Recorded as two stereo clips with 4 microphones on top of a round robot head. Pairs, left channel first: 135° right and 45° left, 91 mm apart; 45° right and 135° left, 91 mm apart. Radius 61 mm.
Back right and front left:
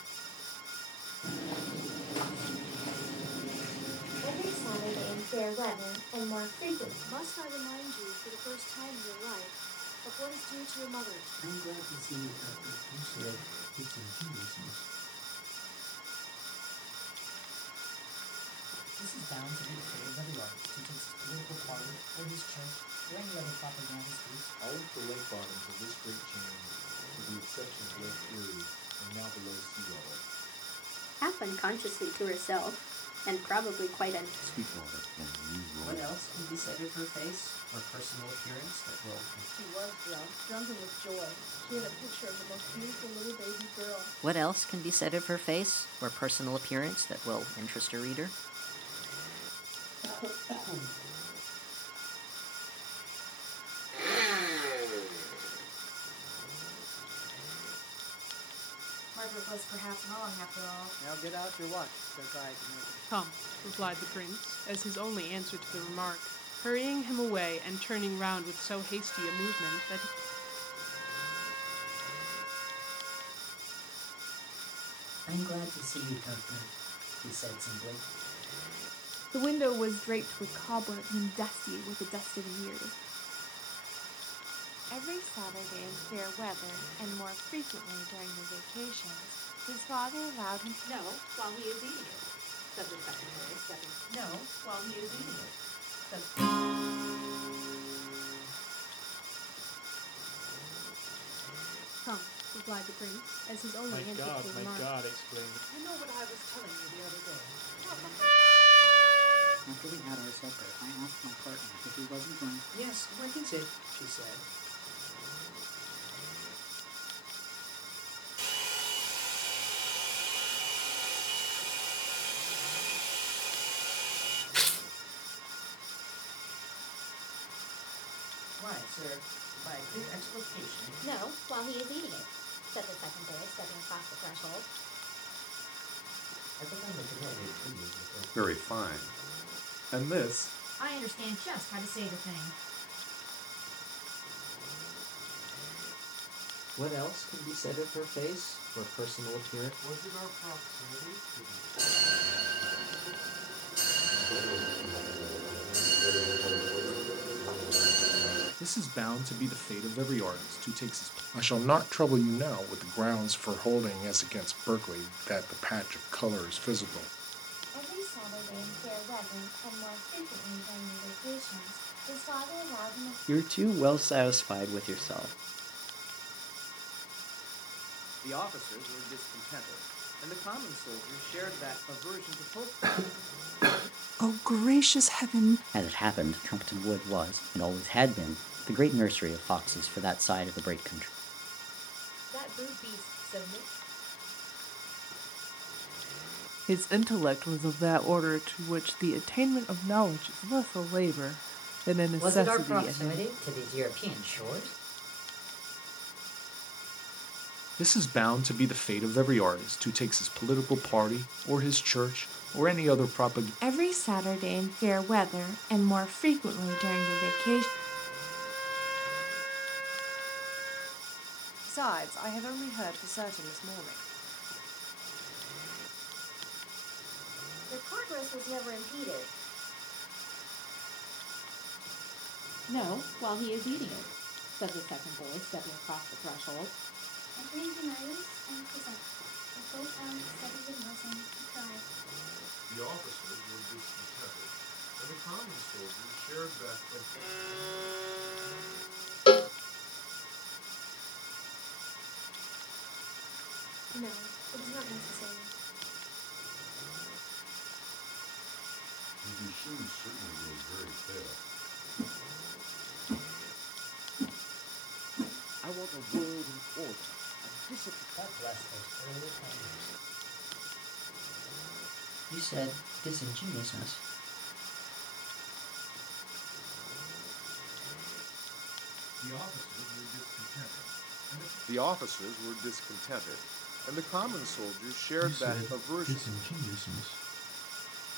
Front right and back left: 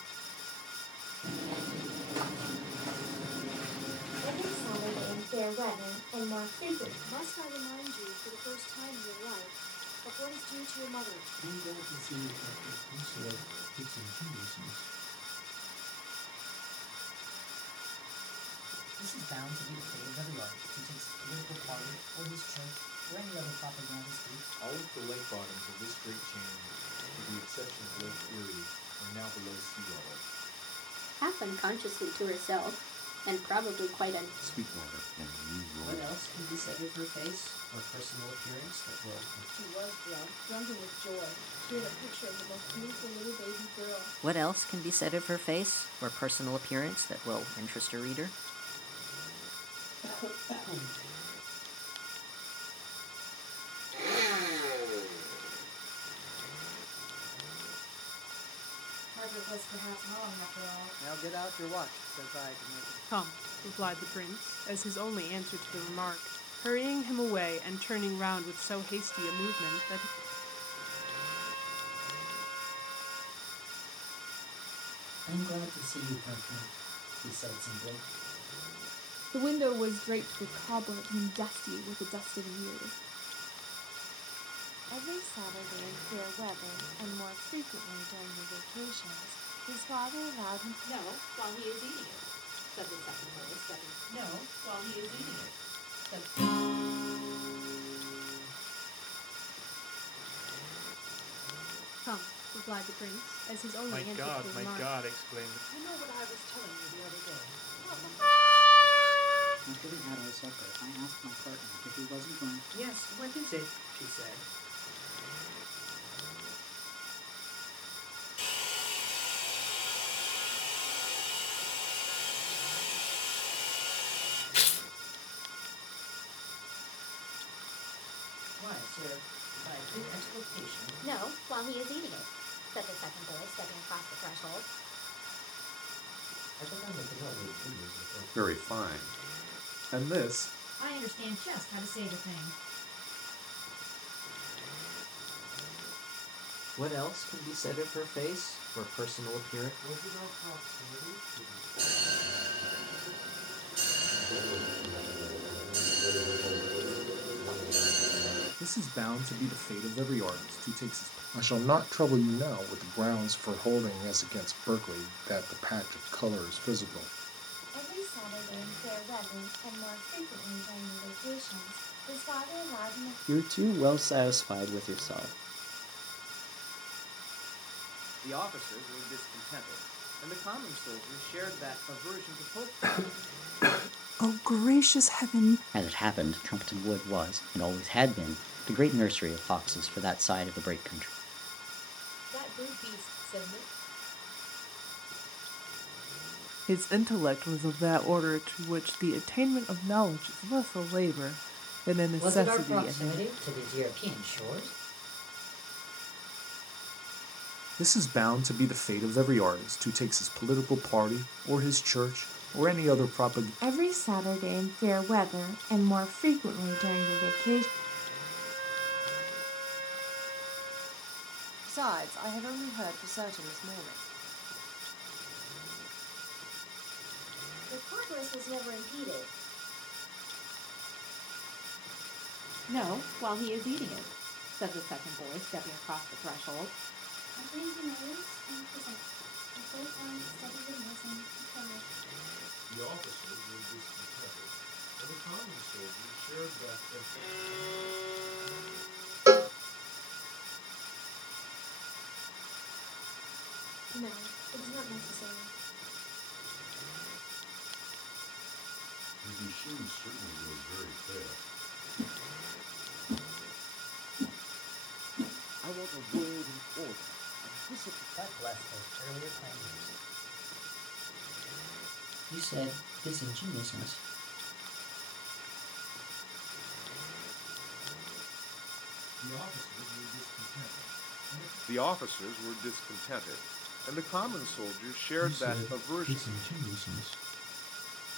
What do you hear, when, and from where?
1.2 s footsteps: 170° left, 2.5 m; by 5.2 s 115° right, 1.8 m
4.2 s a woman speaking: 170° left, 4 m
7.0 s a woman speaking: 40° right, 3 m
11.4 s a man speaking: 140° left, 8 m
12.9 s a man speaking: 135° left, 6 m
19.0 s a man speaking: 170° right, 3 m
24.6 s a man speaking: 90° right, 3 m
31.2 s a woman speaking: 165° left, 1.8 m
34.4 s a man speaking: 75° left, 1.2 m
35.8 s a man speaking: 155° left, 5.5 m
39.5 s a woman speaking: 35° right, 2.5 m
44.2 s a man speaking: 95° left, 0.7 m
50.0 s a cough: 30° right, 3.5 m
53.9 s a blender: 120° left, 4 m
59.1 s a woman speaking: 135° left, 5.5 m
61.0 s a man speaking: 90° right, 1.1 m
63.1 s a woman speaking: 70° right, 0.6 m
69.1 s a trumpet: 135° left, 8 m
75.3 s a man speaking: 105° left, 4 m
79.3 s a woman speaking: 155° left, 0.9 m
84.9 s a woman speaking: 150° left, 1.0 m
90.8 s a woman speaking: 25° right, 2 m
94.1 s a woman speaking: 160° left, 5 m
96.4 s a guitar: 45° right, 2 m
102.1 s a woman speaking: 90° right, 0.9 m
103.9 s a man speaking: 150° right, 1.4 m
105.7 s a woman speaking: 15° right, 2 m
108.2 s a trumpet: 35° left, 1.1 m
109.7 s a man speaking: 100° left, 1.3 m
112.7 s a man speaking: 65° left, 2 m
118.4 s a hair dryer: 10° right, 3 m
124.5 s tearing paper: 50° right, 0.8 m
128.6 s a man speaking: 155° left, 4 m
131.0 s a woman speaking: 90° right, 2.5 m
136.6 s a man speaking: 85° right, 4 m
138.3 s a man speaking: 170° left, 1.2 m
140.8 s a woman speaking: 135° left, 7 m
146.8 s a man speaking: 100° right, 1.6 m
149.8 s a man speaking: 125° left, 5.5 m
151.8 s a bell: 120° left, 7 m
158.6 s a man speaking: 130° left, 0.9 m
161.3 s a man speaking: 125° left, 1.0 m
167.7 s a woman speaking: 80° right, 4 m
173.3 s a man speaking: 120° left, 0.8 m
178.2 s a man speaking: 175° right, 1.3 m
182.8 s a cough: 5° left, 1.1 m
184.2 s a woman speaking: 45° right, 0.6 m
185.7 s a man speaking: 75° left, 0.8 m
192.3 s a woman speaking: 65° right, 2.5 m
196.7 s a woman speaking: 95° left, 0.6 m
202.2 s a man speaking: 115° left, 3 m
207.8 s a man speaking: 155° left, 0.8 m
213.6 s a woman speaking: 135° left, 0.9 m
216.7 s a trumpet: 135° left, 1.5 m
221.7 s a woman speaking: 170° left, 1.2 m
227.7 s a woman speaking: 115° left, 2.5 m
232.7 s a woman speaking: 155° right, 1.2 m
237.4 s a woman speaking: 140° left, 5 m
242.7 s a man speaking: 135° left, 8 m
247.1 s a violin: 35° right, 1.7 m
249.3 s a cowbell: 165° right, 0.5 m
253.9 s a woman speaking: 70° right, 2.5 m
259.2 s a man speaking: 20° right, 4 m
262.0 s a whoosh: 115° left, 8 m
265.6 s a man speaking: 120° left, 0.8 m
268.1 s a man speaking: 110° right, 3 m
272.3 s a man speaking: 145° left, 3 m
279.2 s a man speaking: 145° left, 8.5 m
281.7 s a man speaking: 20° left, 0.8 m
285.2 s a man speaking: 145° left, 8.5 m